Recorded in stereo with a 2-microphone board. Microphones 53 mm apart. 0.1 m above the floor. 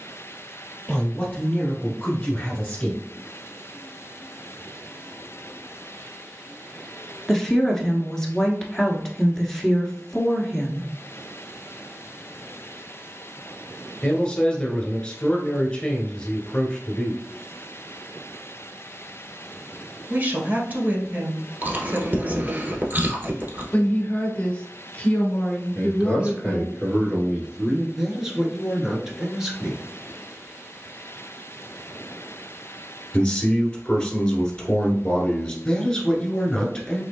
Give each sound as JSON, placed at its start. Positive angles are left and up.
{"t": 0.9, "sound": "a man speaking", "side_deg": 15, "distance_m": 1.8}
{"t": 7.3, "sound": "a woman speaking", "side_deg": 10, "distance_m": 1.2}
{"t": 14.0, "sound": "a man speaking", "side_deg": 20, "distance_m": 1.1}
{"t": 20.1, "sound": "a woman speaking", "side_deg": -35, "distance_m": 1.8}
{"t": 21.6, "sound": "chewing", "side_deg": -40, "distance_m": 1.0}
{"t": 23.7, "sound": "a woman speaking", "side_deg": 30, "distance_m": 1.4}
{"t": 25.8, "sound": "a man speaking", "side_deg": -20, "distance_m": 1.5}
{"t": 28.0, "sound": "a man speaking", "side_deg": -5, "distance_m": 1.4}
{"t": 33.1, "sound": "a man speaking", "side_deg": 20, "distance_m": 1.4}
{"t": 35.6, "sound": "a man speaking", "side_deg": 15, "distance_m": 1.1}